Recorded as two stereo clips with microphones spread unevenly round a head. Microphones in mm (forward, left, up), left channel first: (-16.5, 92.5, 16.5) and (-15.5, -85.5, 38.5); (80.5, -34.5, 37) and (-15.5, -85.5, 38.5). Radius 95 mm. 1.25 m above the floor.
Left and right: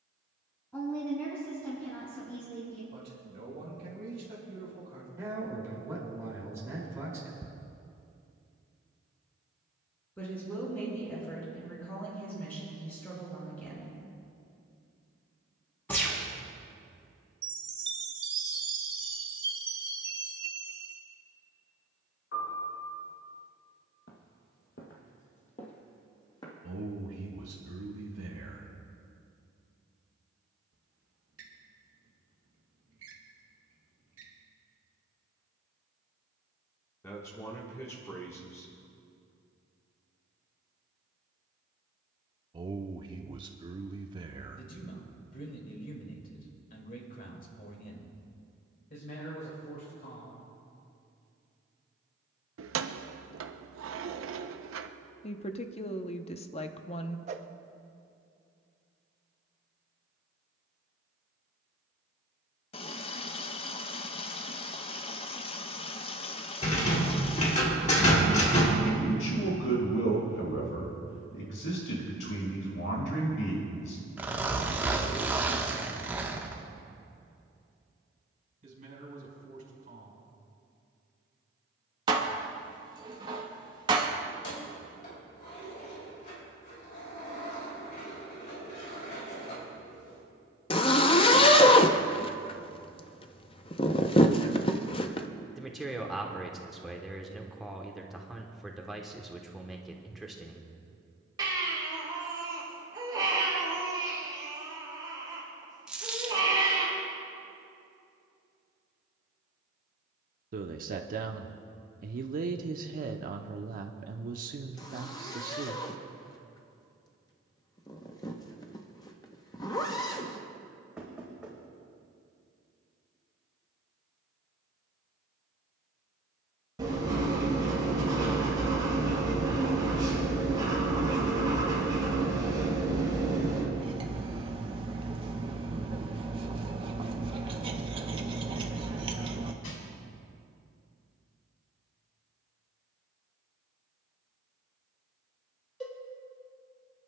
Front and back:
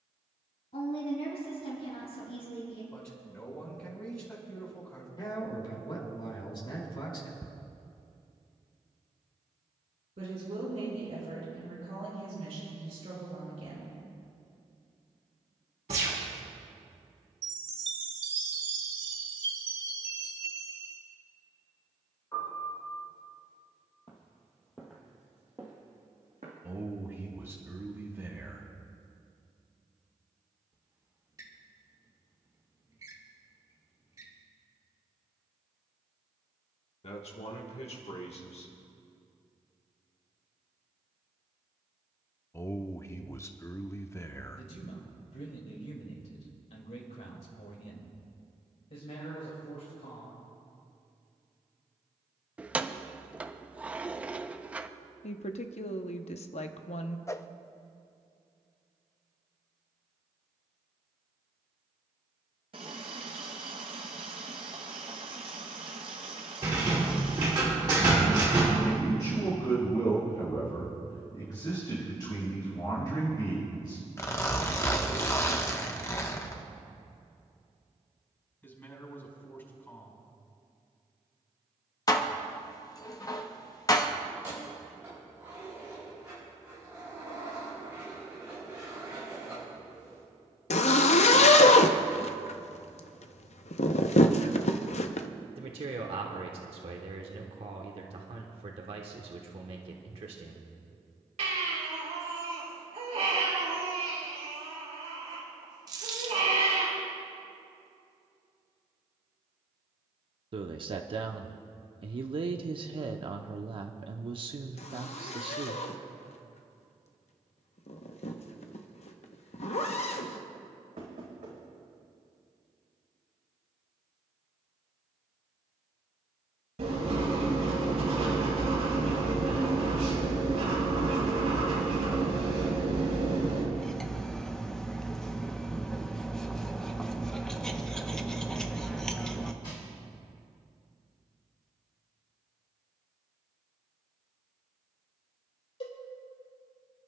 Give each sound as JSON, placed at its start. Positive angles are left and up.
{"t": 0.7, "sound": "a woman speaking", "azimuth_deg": 15, "distance_m": 4.0}
{"t": 2.9, "sound": "a man speaking", "azimuth_deg": -35, "distance_m": 3.5}
{"t": 5.2, "sound": "a man speaking", "azimuth_deg": -15, "distance_m": 2.5}
{"t": 7.4, "sound": "ticking", "azimuth_deg": -115, "distance_m": 0.5}
{"t": 10.2, "sound": "a woman speaking", "azimuth_deg": 170, "distance_m": 5.0}
{"t": 15.9, "sound": "a gunshot", "azimuth_deg": 175, "distance_m": 2.5}
{"t": 17.4, "sound": "a chime", "azimuth_deg": -150, "distance_m": 2.0}
{"t": 22.3, "sound": "a piano", "azimuth_deg": 105, "distance_m": 5.0}
{"t": 24.1, "sound": "footsteps", "azimuth_deg": 80, "distance_m": 1.7}
{"t": 26.6, "sound": "a man speaking", "azimuth_deg": -85, "distance_m": 1.3}
{"t": 30.7, "sound": "a squeak", "azimuth_deg": -95, "distance_m": 2.5}
{"t": 37.0, "sound": "a man speaking", "azimuth_deg": 15, "distance_m": 1.3}
{"t": 42.5, "sound": "a man speaking", "azimuth_deg": -25, "distance_m": 0.6}
{"t": 44.5, "sound": "a man speaking", "azimuth_deg": 50, "distance_m": 2.5}
{"t": 48.9, "sound": "a man speaking", "azimuth_deg": 50, "distance_m": 2.5}
{"t": 52.6, "sound": "keys jangling", "azimuth_deg": -75, "distance_m": 0.6}
{"t": 55.2, "sound": "a woman speaking", "azimuth_deg": 35, "distance_m": 0.7}
{"t": 57.3, "sound": "a whoosh", "azimuth_deg": -35, "distance_m": 0.5}
{"t": 62.7, "sound": "a running tap", "azimuth_deg": 150, "distance_m": 0.6}
{"t": 66.6, "sound": "a rattle", "azimuth_deg": 140, "distance_m": 2.5}
{"t": 68.8, "sound": "a man speaking", "azimuth_deg": 95, "distance_m": 5.5}
{"t": 74.2, "sound": "a zipper", "azimuth_deg": -20, "distance_m": 0.9}
{"t": 78.6, "sound": "a man speaking", "azimuth_deg": -40, "distance_m": 4.5}
{"t": 82.1, "sound": "dishes clattering", "azimuth_deg": -25, "distance_m": 1.0}
{"t": 84.3, "sound": "keys jangling", "azimuth_deg": 135, "distance_m": 4.5}
{"t": 90.7, "sound": "a zipper", "azimuth_deg": 30, "distance_m": 0.5}
{"t": 95.5, "sound": "a man speaking", "azimuth_deg": 180, "distance_m": 1.0}
{"t": 101.4, "sound": "a baby crying", "azimuth_deg": -155, "distance_m": 3.5}
{"t": 105.9, "sound": "a dropped coin", "azimuth_deg": -160, "distance_m": 0.6}
{"t": 110.5, "sound": "a man speaking", "azimuth_deg": -125, "distance_m": 0.7}
{"t": 114.8, "sound": "a zipper", "azimuth_deg": 20, "distance_m": 0.8}
{"t": 121.0, "sound": "knocking", "azimuth_deg": -175, "distance_m": 4.0}
{"t": 126.8, "sound": "writing", "azimuth_deg": -155, "distance_m": 5.0}
{"t": 133.8, "sound": "cutlery clinking", "azimuth_deg": -55, "distance_m": 0.7}
{"t": 139.6, "sound": "crushing", "azimuth_deg": 95, "distance_m": 3.5}
{"t": 145.8, "sound": "a cowbell", "azimuth_deg": 5, "distance_m": 3.5}